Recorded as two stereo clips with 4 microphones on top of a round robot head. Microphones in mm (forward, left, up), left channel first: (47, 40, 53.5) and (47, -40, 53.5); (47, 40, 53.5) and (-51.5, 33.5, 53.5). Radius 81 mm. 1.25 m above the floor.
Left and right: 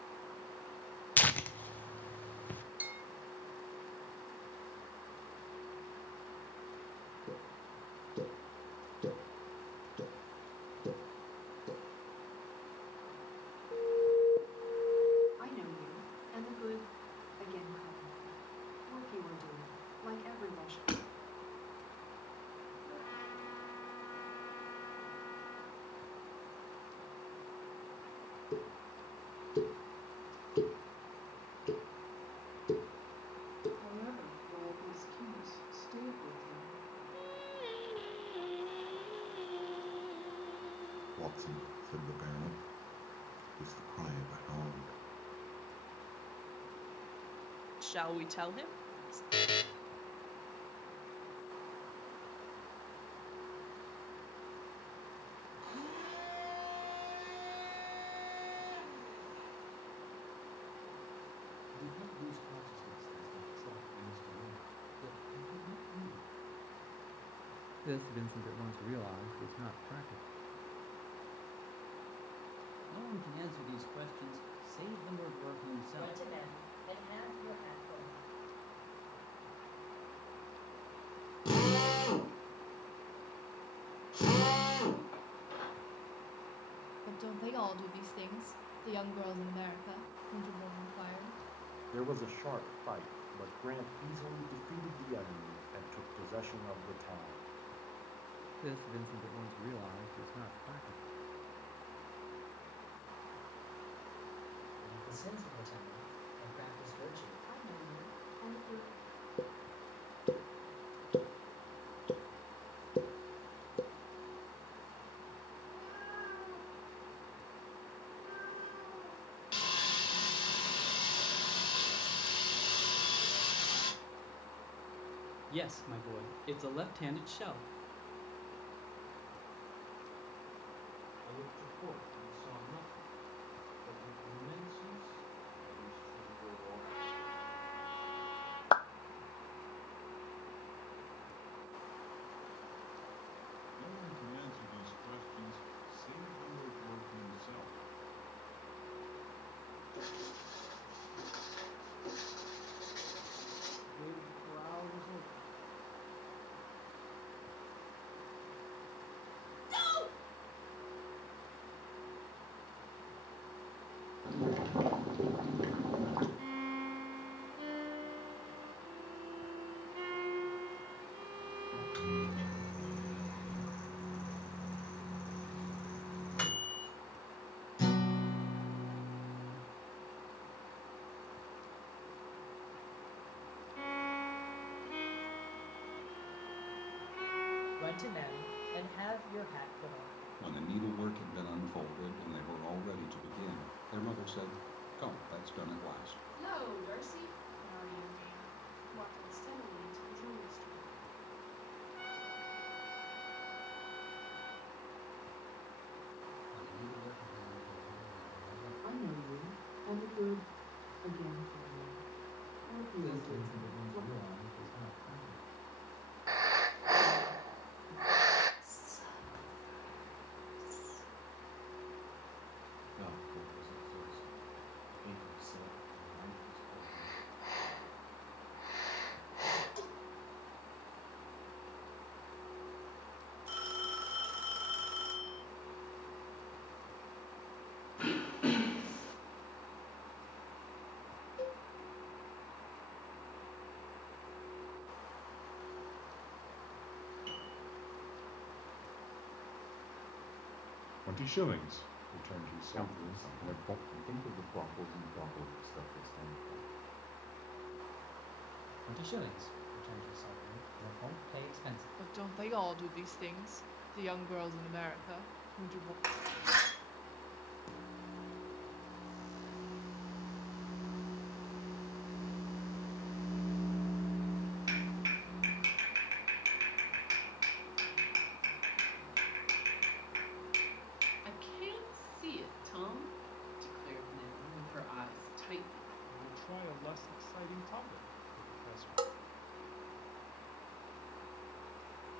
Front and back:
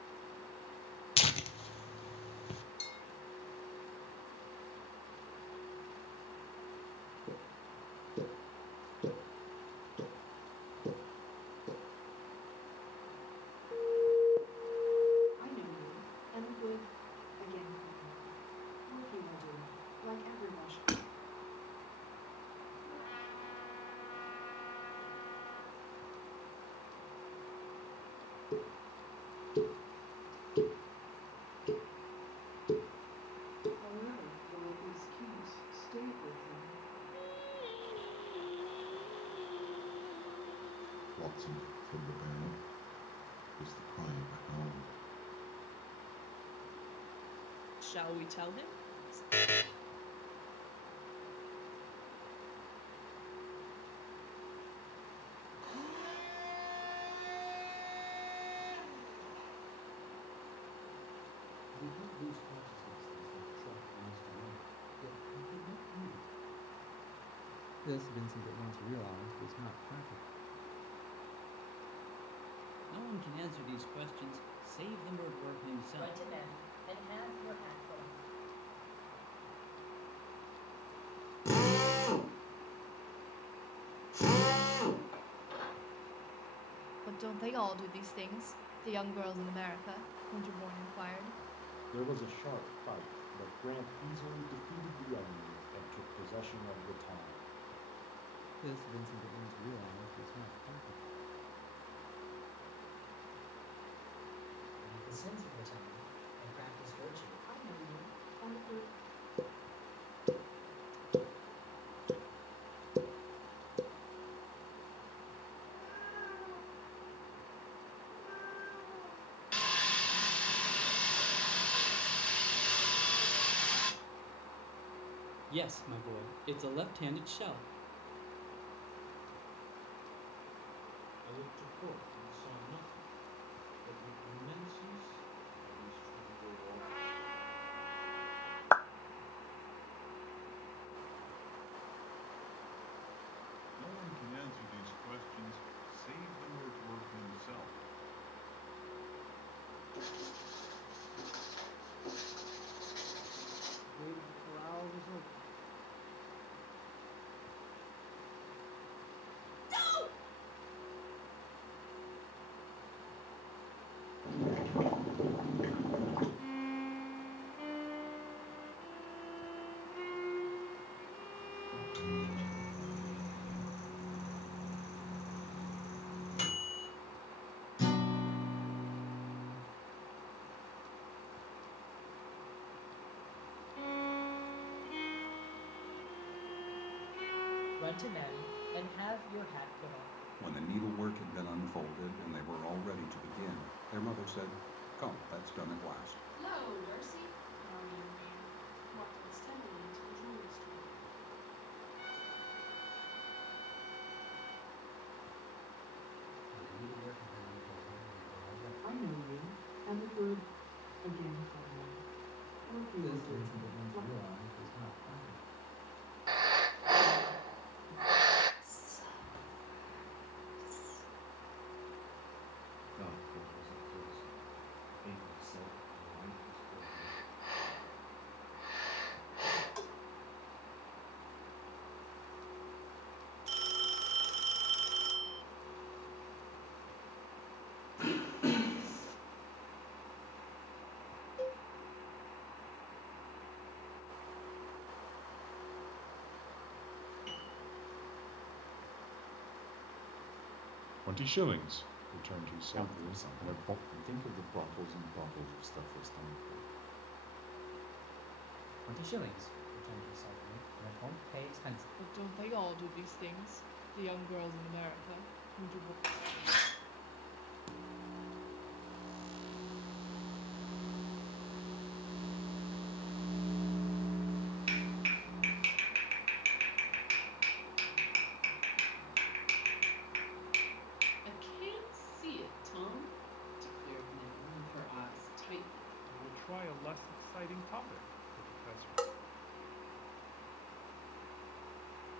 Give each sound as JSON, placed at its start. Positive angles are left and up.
{"t": 1.2, "sound": "tearing paper", "azimuth_deg": 20, "distance_m": 0.8}
{"t": 2.8, "sound": "a bell", "azimuth_deg": -20, "distance_m": 0.8}
{"t": 7.3, "sound": "a pop", "azimuth_deg": -70, "distance_m": 3.5}
{"t": 13.7, "sound": "an alarm", "azimuth_deg": 85, "distance_m": 0.7}
{"t": 15.4, "sound": "a woman speaking", "azimuth_deg": 10, "distance_m": 3.0}
{"t": 20.9, "sound": "hammering", "azimuth_deg": 130, "distance_m": 1.4}
{"t": 22.9, "sound": "a trumpet", "azimuth_deg": 40, "distance_m": 5.0}
{"t": 28.5, "sound": "a pop", "azimuth_deg": 50, "distance_m": 1.7}
{"t": 33.8, "sound": "a woman speaking", "azimuth_deg": -55, "distance_m": 3.5}
{"t": 37.1, "sound": "singing", "azimuth_deg": 5, "distance_m": 1.0}
{"t": 41.2, "sound": "a man speaking", "azimuth_deg": -35, "distance_m": 1.2}
{"t": 47.8, "sound": "a woman speaking", "azimuth_deg": -5, "distance_m": 0.7}
{"t": 49.3, "sound": "a buzzer", "azimuth_deg": 75, "distance_m": 0.7}
{"t": 55.6, "sound": "a blender", "azimuth_deg": -120, "distance_m": 1.8}
{"t": 61.7, "sound": "a man speaking", "azimuth_deg": -50, "distance_m": 2.5}
{"t": 67.8, "sound": "a man speaking", "azimuth_deg": -30, "distance_m": 0.6}
{"t": 72.9, "sound": "a man speaking", "azimuth_deg": -145, "distance_m": 0.8}
{"t": 76.0, "sound": "a woman speaking", "azimuth_deg": 45, "distance_m": 6.0}
{"t": 81.5, "sound": "a drill", "azimuth_deg": 65, "distance_m": 2.5}
{"t": 85.1, "sound": "dishes clattering", "azimuth_deg": 50, "distance_m": 4.5}
{"t": 87.1, "sound": "a woman speaking", "azimuth_deg": 85, "distance_m": 1.1}
{"t": 91.9, "sound": "a man speaking", "azimuth_deg": -30, "distance_m": 1.3}
{"t": 98.6, "sound": "a man speaking", "azimuth_deg": -20, "distance_m": 0.6}
{"t": 104.8, "sound": "a man speaking", "azimuth_deg": 50, "distance_m": 5.0}
{"t": 107.5, "sound": "a woman speaking", "azimuth_deg": 65, "distance_m": 5.0}
{"t": 109.4, "sound": "a pop", "azimuth_deg": 130, "distance_m": 0.6}
{"t": 115.6, "sound": "a cat meowing", "azimuth_deg": -75, "distance_m": 3.5}
{"t": 119.5, "sound": "sawing", "azimuth_deg": 80, "distance_m": 1.2}
{"t": 125.5, "sound": "a man speaking", "azimuth_deg": 180, "distance_m": 1.1}
{"t": 131.2, "sound": "a man speaking", "azimuth_deg": -155, "distance_m": 1.2}
{"t": 136.8, "sound": "a trumpet", "azimuth_deg": 70, "distance_m": 4.5}
{"t": 138.7, "sound": "a clap", "azimuth_deg": 70, "distance_m": 0.5}
{"t": 143.8, "sound": "a man speaking", "azimuth_deg": 80, "distance_m": 1.8}
{"t": 149.9, "sound": "writing", "azimuth_deg": 50, "distance_m": 4.5}
{"t": 153.9, "sound": "a man speaking", "azimuth_deg": 55, "distance_m": 1.3}
{"t": 159.7, "sound": "a shout", "azimuth_deg": 60, "distance_m": 3.5}
{"t": 164.2, "sound": "boiling", "azimuth_deg": -60, "distance_m": 1.7}
{"t": 166.4, "sound": "a violin", "azimuth_deg": -75, "distance_m": 1.3}
{"t": 171.7, "sound": "a microwave", "azimuth_deg": 15, "distance_m": 2.0}
{"t": 177.8, "sound": "a guitar", "azimuth_deg": 50, "distance_m": 4.0}
{"t": 183.8, "sound": "a violin", "azimuth_deg": 20, "distance_m": 2.5}
{"t": 187.8, "sound": "a woman speaking", "azimuth_deg": 50, "distance_m": 2.0}
{"t": 190.4, "sound": "a man speaking", "azimuth_deg": 65, "distance_m": 1.3}
{"t": 196.4, "sound": "a woman speaking", "azimuth_deg": 45, "distance_m": 3.5}
{"t": 201.9, "sound": "a trumpet", "azimuth_deg": 15, "distance_m": 1.9}
{"t": 206.5, "sound": "a man speaking", "azimuth_deg": 70, "distance_m": 4.5}
{"t": 208.8, "sound": "a woman speaking", "azimuth_deg": -110, "distance_m": 3.0}
{"t": 213.0, "sound": "a man speaking", "azimuth_deg": 50, "distance_m": 5.0}
{"t": 216.3, "sound": "breathing", "azimuth_deg": -135, "distance_m": 0.6}
{"t": 218.6, "sound": "whispering", "azimuth_deg": 40, "distance_m": 5.5}
{"t": 223.0, "sound": "a man speaking", "azimuth_deg": -95, "distance_m": 1.5}
{"t": 226.8, "sound": "breathing", "azimuth_deg": 45, "distance_m": 6.0}
{"t": 229.8, "sound": "a bell", "azimuth_deg": 85, "distance_m": 4.0}
{"t": 233.5, "sound": "a phone ringing", "azimuth_deg": -160, "distance_m": 1.1}
{"t": 238.0, "sound": "throat clearing", "azimuth_deg": 35, "distance_m": 0.7}
{"t": 241.4, "sound": "a cowbell", "azimuth_deg": 60, "distance_m": 5.0}
{"t": 247.3, "sound": "a piano", "azimuth_deg": -90, "distance_m": 1.9}
{"t": 251.1, "sound": "a man speaking", "azimuth_deg": 150, "distance_m": 0.9}
{"t": 252.8, "sound": "a man speaking", "azimuth_deg": 165, "distance_m": 1.0}
{"t": 258.9, "sound": "a man speaking", "azimuth_deg": -115, "distance_m": 1.3}
{"t": 262.0, "sound": "a woman speaking", "azimuth_deg": 0, "distance_m": 0.9}
{"t": 266.0, "sound": "a door slam", "azimuth_deg": -40, "distance_m": 3.0}
{"t": 267.7, "sound": "a microwave", "azimuth_deg": 150, "distance_m": 0.9}
{"t": 274.7, "sound": "a clap", "azimuth_deg": -140, "distance_m": 2.0}
{"t": 281.2, "sound": "a woman speaking", "azimuth_deg": -15, "distance_m": 3.0}
{"t": 286.1, "sound": "a man speaking", "azimuth_deg": 75, "distance_m": 1.0}
{"t": 289.0, "sound": "a bell", "azimuth_deg": -95, "distance_m": 0.7}